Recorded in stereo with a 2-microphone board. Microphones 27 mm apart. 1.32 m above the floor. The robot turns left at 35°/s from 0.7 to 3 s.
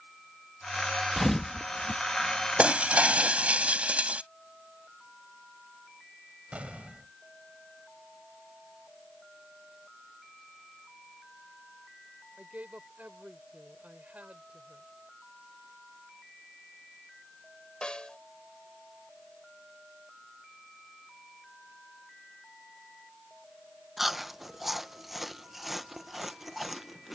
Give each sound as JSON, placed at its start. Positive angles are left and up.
{"t": 1.2, "sound": "a thud", "side_deg": 5}
{"t": 2.6, "sound": "breaking glass", "side_deg": -45}
{"t": 6.5, "sound": "an explosion", "side_deg": -55}
{"t": 12.4, "sound": "a woman speaking", "side_deg": -65}
{"t": 17.8, "sound": "a snare drum", "side_deg": 30}
{"t": 24.0, "sound": "chewing", "side_deg": -5}